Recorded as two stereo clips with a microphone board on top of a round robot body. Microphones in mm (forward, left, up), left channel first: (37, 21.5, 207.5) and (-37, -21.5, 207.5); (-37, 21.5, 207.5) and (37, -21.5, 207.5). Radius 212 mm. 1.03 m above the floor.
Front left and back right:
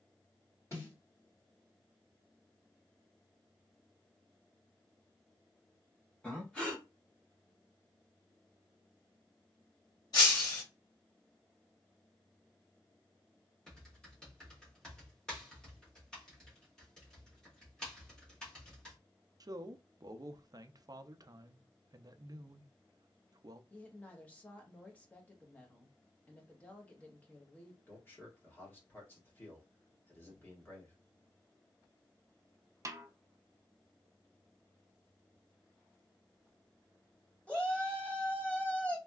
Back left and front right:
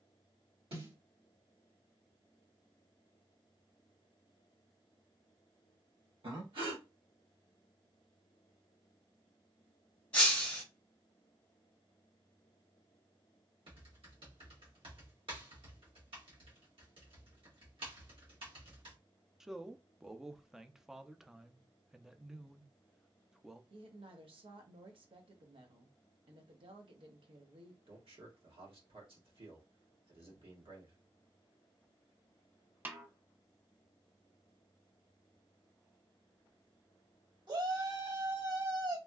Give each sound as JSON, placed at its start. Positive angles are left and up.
{"t": 0.7, "sound": "a snare drum", "azimuth_deg": -30, "distance_m": 2.0}
{"t": 6.2, "sound": "breathing", "azimuth_deg": -45, "distance_m": 1.3}
{"t": 10.1, "sound": "breaking glass", "azimuth_deg": 75, "distance_m": 1.0}
{"t": 13.7, "sound": "typing on a keyboard", "azimuth_deg": -50, "distance_m": 1.3}
{"t": 19.4, "sound": "a man speaking", "azimuth_deg": -115, "distance_m": 0.5}
{"t": 23.7, "sound": "a woman speaking", "azimuth_deg": -45, "distance_m": 0.8}
{"t": 27.9, "sound": "a man speaking", "azimuth_deg": -35, "distance_m": 1.6}
{"t": 32.9, "sound": "a snare drum", "azimuth_deg": -100, "distance_m": 0.6}
{"t": 37.5, "sound": "a shout", "azimuth_deg": -45, "distance_m": 2.0}